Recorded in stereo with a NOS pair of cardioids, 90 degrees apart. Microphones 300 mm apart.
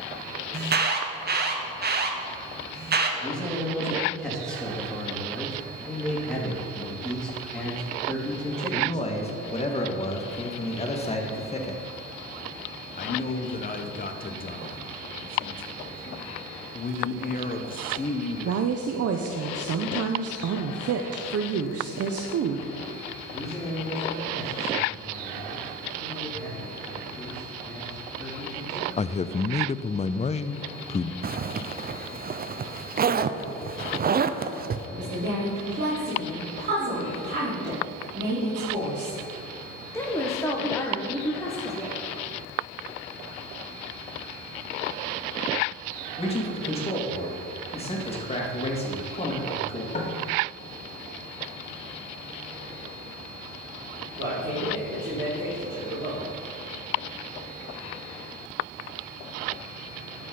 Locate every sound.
0.5 s an alarm: 35° right, 1.6 m
3.2 s a man speaking: straight ahead, 3.5 m
8.7 s a man speaking: 20° left, 1.7 m
12.9 s a man speaking: 30° left, 1.2 m
18.4 s a woman speaking: 55° right, 0.9 m
23.3 s a man speaking: 10° left, 3 m
29.0 s a man speaking: 20° left, 0.5 m
31.2 s a zipper: 30° right, 0.6 m
34.9 s a woman speaking: 35° right, 4 m
39.9 s a woman speaking: 10° left, 1.4 m
46.2 s a man speaking: 20° left, 3 m
49.9 s knocking: 25° left, 2.5 m
54.2 s a man speaking: 35° right, 4.5 m